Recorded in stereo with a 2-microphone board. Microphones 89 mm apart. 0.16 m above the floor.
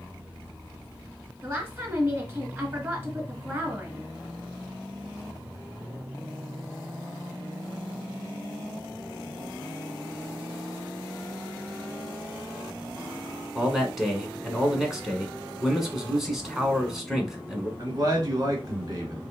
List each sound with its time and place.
1.4 s a woman speaking: 30° right (ahead or behind), 1.8 m
13.6 s a man speaking: 5° right (ahead or behind), 1.4 m
17.8 s a man speaking: 45° right (ahead or behind), 2 m